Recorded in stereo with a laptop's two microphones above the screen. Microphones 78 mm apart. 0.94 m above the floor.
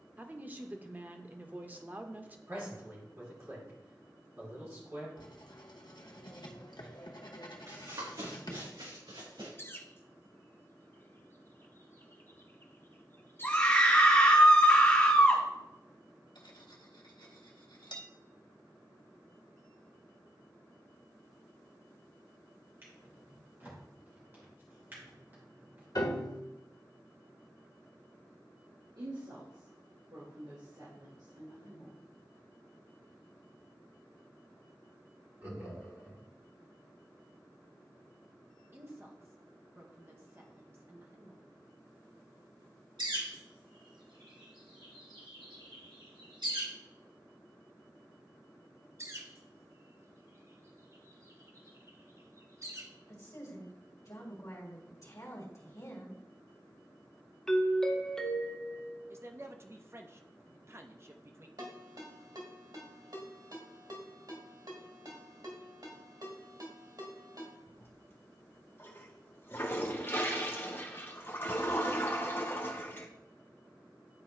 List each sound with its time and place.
0.2 s a woman speaking: 20° right (ahead or behind), 0.9 m
2.5 s a man speaking: 35° right (ahead or behind), 2.5 m
5.2 s writing: 65° left (ahead or behind), 0.9 m
7.7 s running footsteps: 60° right (ahead or behind), 3 m; by 9.5 s 80° right, 5 m
9.6 s a bird: 30° left (ahead or behind), 0.6 m
13.4 s a scream: 15° left (ahead or behind), 2.0 m
16.4 s cutlery clinking: 75° left (ahead or behind), 1.2 m
22.8 s a drawer: 30° right (ahead or behind), 2 m
25.9 s a piano: 60° left (ahead or behind), 1.1 m
29.0 s a woman speaking: 70° right (ahead or behind), 3.5 m
35.4 s laughter: 35° right (ahead or behind), 3.5 m
38.7 s a woman speaking: 35° right (ahead or behind), 1.1 m
43.0 s a bird: 80° right, 1.7 m
49.0 s a bird: 45° right (ahead or behind), 1.3 m
53.1 s a woman speaking: 45° left (ahead or behind), 1.7 m
57.5 s a doorbell: 10° left (ahead or behind), 0.7 m
59.1 s a man speaking: 35° right (ahead or behind), 0.6 m
61.6 s a ringtone: 60° right (ahead or behind), 1.7 m
67.7 s a toilet flushing: 30° left (ahead or behind), 0.6 m